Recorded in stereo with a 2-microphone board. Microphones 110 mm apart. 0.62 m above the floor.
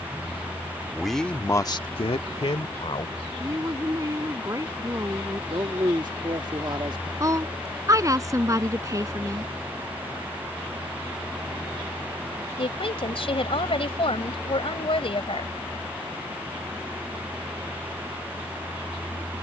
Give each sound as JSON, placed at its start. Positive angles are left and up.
{"t": 0.9, "sound": "a man speaking", "side_deg": -5}
{"t": 3.4, "sound": "a woman speaking", "side_deg": -30}
{"t": 5.5, "sound": "a man speaking", "side_deg": -45}
{"t": 7.2, "sound": "a woman speaking", "side_deg": -30}
{"t": 12.6, "sound": "a woman speaking", "side_deg": 60}